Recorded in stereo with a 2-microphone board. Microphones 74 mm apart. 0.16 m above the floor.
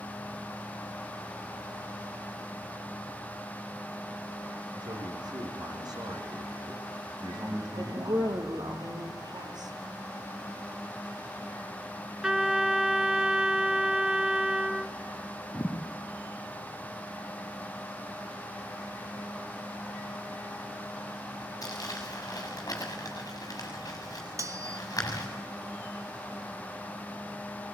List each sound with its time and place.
4.8 s a man speaking: 65° right (ahead or behind), 7 m
7.8 s a woman speaking: 70° right (ahead or behind), 4.5 m
12.2 s a trumpet: 10° right (ahead or behind), 0.9 m
15.5 s a thud: 40° left (ahead or behind), 5.5 m
21.6 s crumpling: 55° left (ahead or behind), 7 m
24.4 s cutlery clinking: 50° right (ahead or behind), 1.2 m